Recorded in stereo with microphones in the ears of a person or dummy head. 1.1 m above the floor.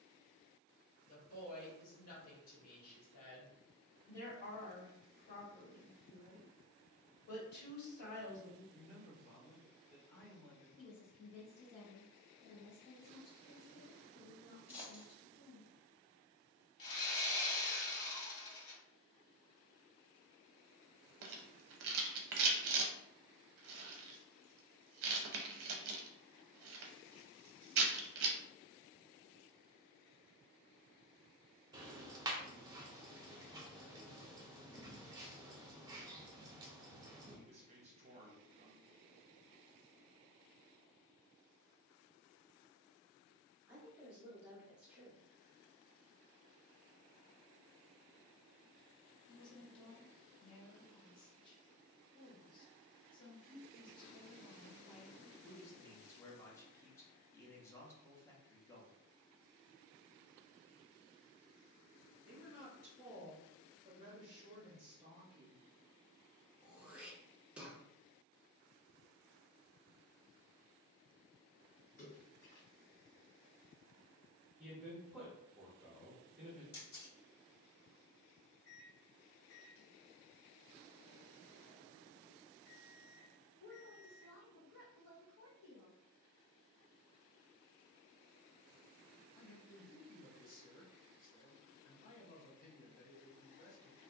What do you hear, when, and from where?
1.1 s a woman speaking: 75° left (ahead or behind), 1.3 m
4.1 s a woman speaking: 55° left (ahead or behind), 1.6 m
8.7 s a man speaking: 30° left (ahead or behind), 1.1 m
10.8 s a woman speaking: 55° left (ahead or behind), 0.8 m
14.7 s a dropped coin: 35° left (ahead or behind), 1.5 m
16.8 s sawing: 35° left (ahead or behind), 1.4 m
21.2 s a rattle: 65° right (ahead or behind), 0.5 m
31.7 s ticking: 20° right (ahead or behind), 0.5 m
37.5 s a man speaking: 30° right (ahead or behind), 0.6 m
43.7 s a woman speaking: 5° right (ahead or behind), 0.9 m
49.3 s a woman speaking: 20° left (ahead or behind), 0.9 m
55.4 s a man speaking: 15° left (ahead or behind), 0.8 m
62.2 s a woman speaking: 15° right (ahead or behind), 0.8 m
66.6 s throat clearing: 5° right (ahead or behind), 0.5 m
72.0 s a splash: 60° left (ahead or behind), 1.7 m
74.6 s a man speaking: 5° right (ahead or behind), 0.6 m
76.7 s a camera shutter: 75° left (ahead or behind), 1.3 m
78.7 s a microwave: 65° left (ahead or behind), 0.6 m
83.6 s a woman speaking: 55° left (ahead or behind), 0.7 m
89.3 s a man speaking: 40° left (ahead or behind), 1.0 m